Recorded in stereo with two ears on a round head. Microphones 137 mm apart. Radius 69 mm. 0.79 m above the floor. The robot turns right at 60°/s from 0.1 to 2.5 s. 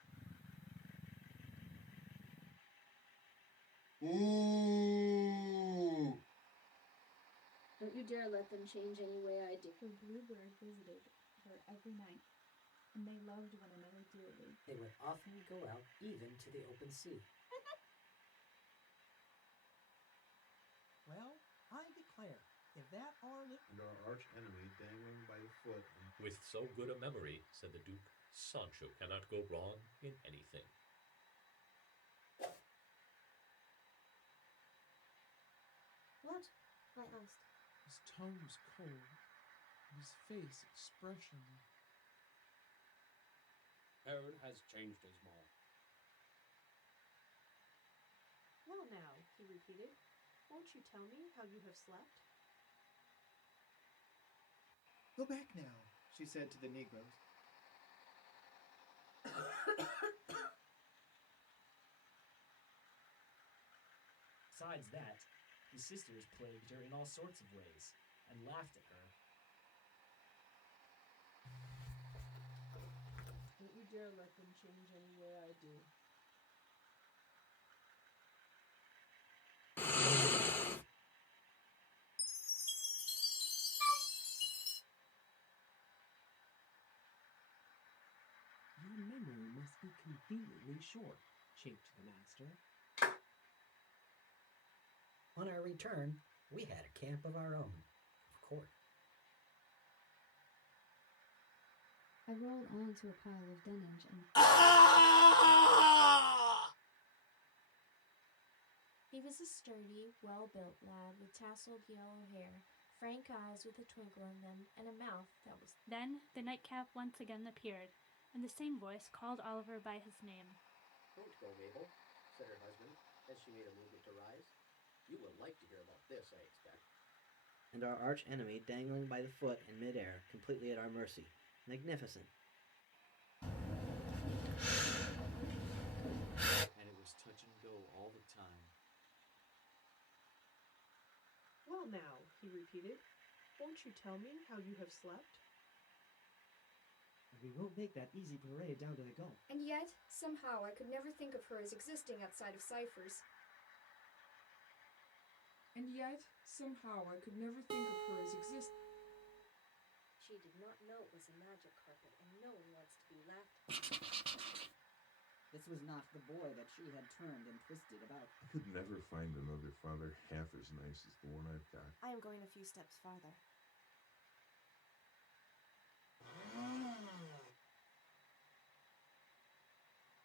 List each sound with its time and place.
4.0 s a shout: 55° left (ahead or behind), 1.6 m
7.8 s a woman speaking: 65° left (ahead or behind), 1.6 m
9.8 s a woman speaking: 20° left (ahead or behind), 0.9 m
14.7 s a man speaking: 40° left (ahead or behind), 2.0 m
17.5 s a giggle: 5° left (ahead or behind), 1.5 m
21.1 s a man speaking: 20° left (ahead or behind), 0.8 m
23.7 s a man speaking: 70° left (ahead or behind), 1.8 m
26.2 s a man speaking: 60° right (ahead or behind), 0.8 m
32.4 s a whoosh: 55° left (ahead or behind), 1.8 m
36.2 s a woman speaking: 60° left (ahead or behind), 1.8 m
37.9 s a woman speaking: 30° left (ahead or behind), 0.7 m
44.0 s a man speaking: 35° right (ahead or behind), 1.0 m
48.7 s a woman speaking: 20° right (ahead or behind), 1.0 m
55.2 s a man speaking: 55° left (ahead or behind), 1.2 m
59.2 s a cough: 60° left (ahead or behind), 1.8 m
64.5 s a man speaking: 60° left (ahead or behind), 1.4 m
71.5 s a zipper: 60° left (ahead or behind), 1.2 m
73.6 s a woman speaking: 25° left (ahead or behind), 1.3 m
79.8 s snoring: 15° left (ahead or behind), 0.5 m
82.2 s a chime: 70° left (ahead or behind), 2 m
83.8 s a flute: 10° right (ahead or behind), 0.7 m
88.8 s a woman speaking: 45° left (ahead or behind), 0.6 m
93.0 s a clap: 50° left (ahead or behind), 2 m
95.4 s a man speaking: 60° right (ahead or behind), 0.9 m
102.3 s a woman speaking: 60° left (ahead or behind), 0.8 m
104.3 s a scream: 25° left (ahead or behind), 1.1 m
109.1 s a woman speaking: 60° left (ahead or behind), 1.4 m
115.9 s a woman speaking: 5° right (ahead or behind), 0.6 m
121.2 s a man speaking: 50° left (ahead or behind), 1.9 m
127.7 s a man speaking: 55° right (ahead or behind), 0.7 m
133.4 s breathing: 5° left (ahead or behind), 1.5 m
136.8 s a man speaking: 45° right (ahead or behind), 0.8 m
141.7 s a woman speaking: 25° left (ahead or behind), 1.3 m
147.3 s a man speaking: 45° left (ahead or behind), 0.6 m
149.5 s a woman speaking: 50° left (ahead or behind), 2.0 m
155.8 s a woman speaking: 50° left (ahead or behind), 1.1 m
157.7 s a guitar: 35° right (ahead or behind), 0.6 m
160.2 s a woman speaking: 65° left (ahead or behind), 2 m
163.7 s writing: 40° right (ahead or behind), 0.5 m
165.5 s a man speaking: 35° left (ahead or behind), 1.0 m
168.4 s a man speaking: 20° left (ahead or behind), 1.2 m
172.0 s a woman speaking: 25° left (ahead or behind), 0.7 m
176.2 s a blender: 60° left (ahead or behind), 2 m